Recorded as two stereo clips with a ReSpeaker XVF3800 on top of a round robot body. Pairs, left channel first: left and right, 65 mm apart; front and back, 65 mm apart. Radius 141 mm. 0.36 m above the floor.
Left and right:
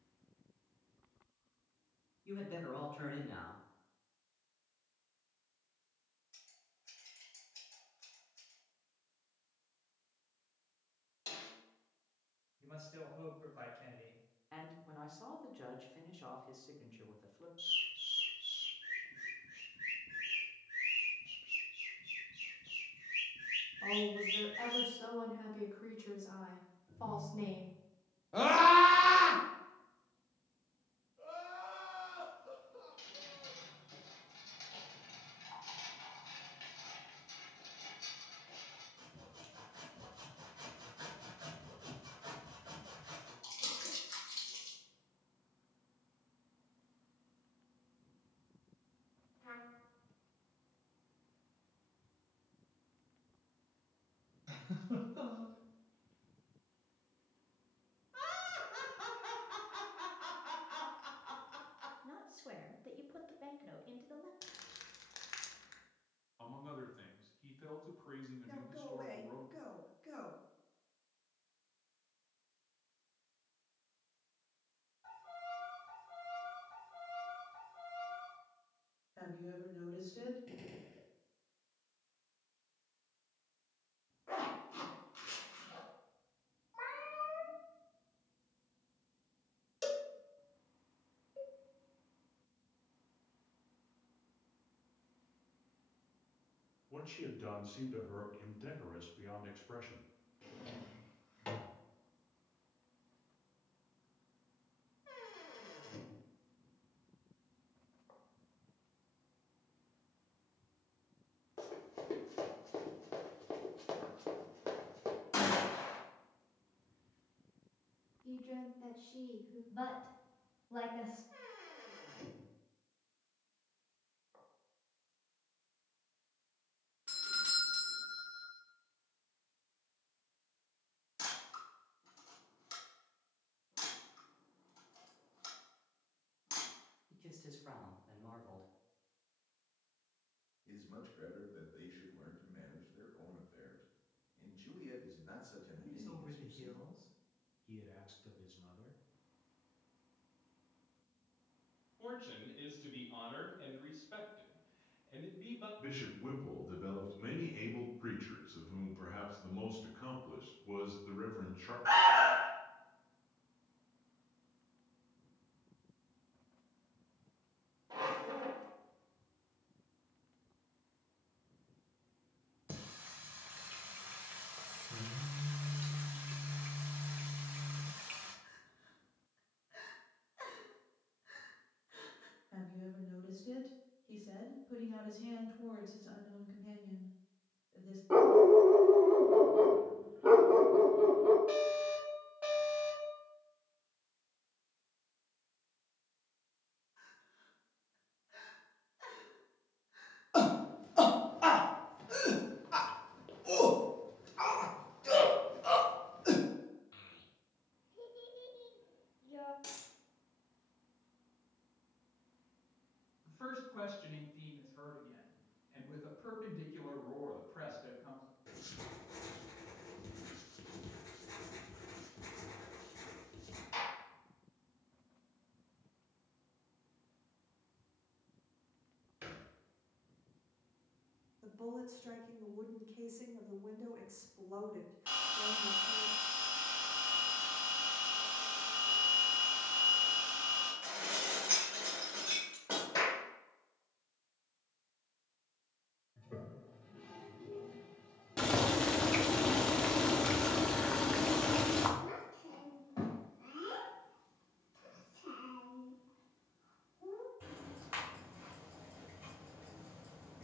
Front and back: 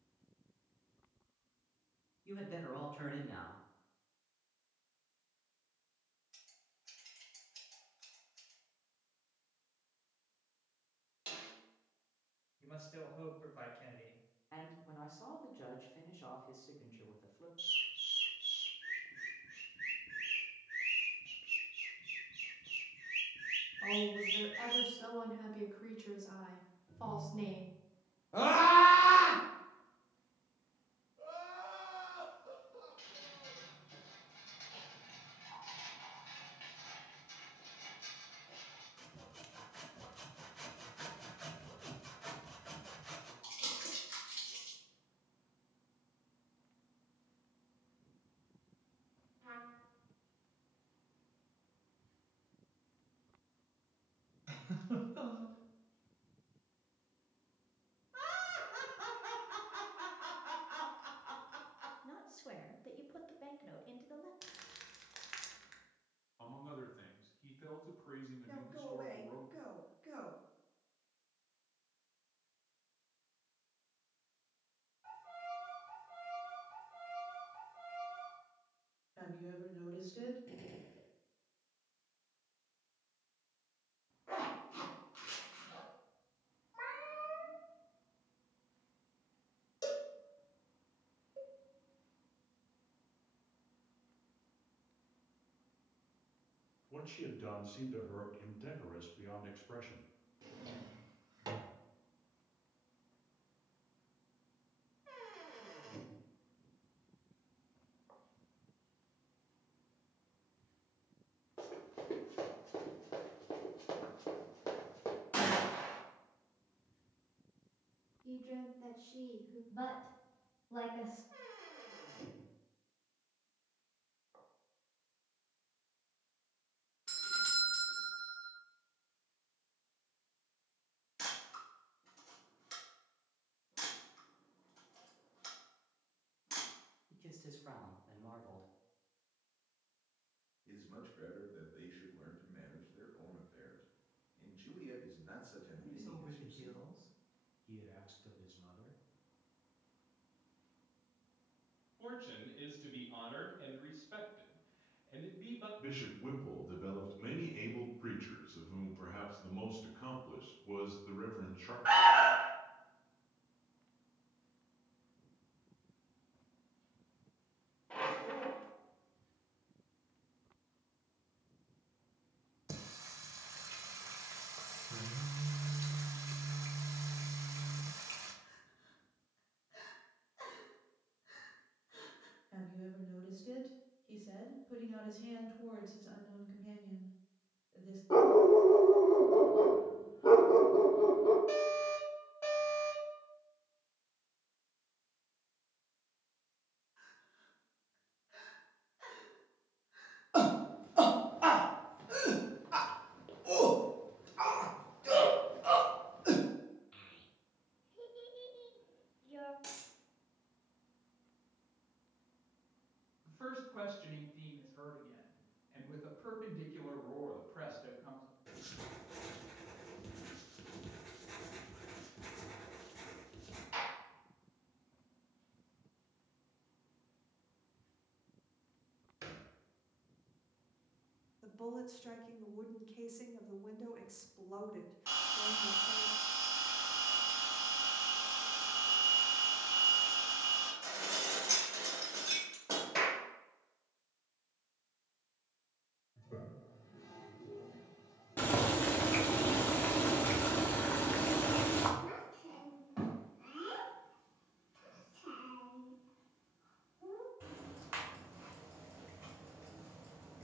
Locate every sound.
2.2 s a man speaking: 45° left, 1.9 m
6.3 s scissors: 95° left, 1.9 m
11.3 s a snare drum: 110° left, 1.5 m
12.6 s a man speaking: 65° right, 1.8 m
14.5 s a man speaking: 5° right, 1.0 m
17.6 s a bird: 75° right, 1.2 m
23.8 s a woman speaking: 100° left, 1.3 m
26.9 s a ringtone: 80° right, 1.1 m
28.3 s a scream: 10° left, 1.2 m
31.2 s crying: 165° right, 1.0 m
33.0 s dripping: 60° left, 1.0 m
39.0 s sawing: 90° right, 0.6 m
43.4 s crumpling: 115° left, 1.4 m
49.4 s a trumpet: 130° left, 0.9 m
54.5 s a giggle: 125° right, 0.7 m
58.1 s laughter: 155° left, 1.5 m
62.0 s a woman speaking: 55° right, 0.9 m
64.4 s crumpling: 95° left, 0.6 m
66.4 s a man speaking: 20° left, 1.5 m
68.5 s a man speaking: 175° left, 1.2 m
75.0 s a violin: 115° left, 2.0 m
79.2 s a woman speaking: 65° left, 2.0 m
80.5 s a gunshot: 5° right, 1.2 m
84.3 s a zipper: 55° left, 1.7 m
86.7 s a cat meowing: 60° left, 1.7 m
89.8 s a cowbell: straight ahead, 0.6 m
91.4 s a cowbell: 160° left, 1.0 m
96.9 s a man speaking: 40° left, 1.4 m
100.4 s a drawer: 165° left, 0.5 m
105.1 s a squeak: 95° left, 0.5 m
111.6 s running footsteps: 70° left, 1.4 m; by 115.2 s 50° right, 1.1 m
115.3 s a gunshot: 65° left, 1.3 m
118.2 s a woman speaking: 150° left, 1.3 m
119.7 s a woman speaking: 25° left, 1.2 m
121.3 s a squeak: 145° right, 1.1 m
127.1 s a doorbell: 60° right, 1.8 m
131.2 s a camera shutter: 85° left, 1.3 m
137.1 s a man speaking: 150° right, 1.0 m
140.7 s a man speaking: 120° left, 1.7 m
145.7 s a man speaking: 145° left, 1.0 m
152.0 s a man speaking: 135° left, 1.7 m
155.8 s a man speaking: 55° left, 2.0 m
161.8 s an alarm: 115° right, 1.2 m
167.9 s a squeak: 75° right, 0.5 m
172.7 s singing: 145° right, 0.6 m
178.4 s crying: 35° left, 1.1 m
182.5 s a woman speaking: 100° left, 2.0 m
188.1 s a dog barking: 25° right, 0.5 m
191.5 s an alarm: 35° right, 1.4 m
197.0 s crying: 105° left, 1.3 m
200.3 s a shout: 150° left, 0.8 m
206.9 s a child speaking: 75° left, 0.7 m
209.6 s a dropped coin: 85° left, 0.9 m
213.2 s a woman speaking: 125° left, 2.0 m
218.5 s writing: 90° left, 0.9 m
223.7 s a gunshot: 120° left, 1.9 m
229.2 s a thud: 145° right, 0.7 m
231.4 s a woman speaking: 85° right, 1.0 m
235.1 s a bell: 145° right, 1.4 m
240.8 s dishes clattering: 150° right, 1.4 m
242.9 s a clap: 85° left, 1.7 m
246.2 s a toilet flushing: 20° left, 0.6 m
248.4 s boiling: 20° left, 0.8 m
252.0 s a child speaking: 95° left, 1.9 m
257.4 s ticking: 130° right, 2.0 m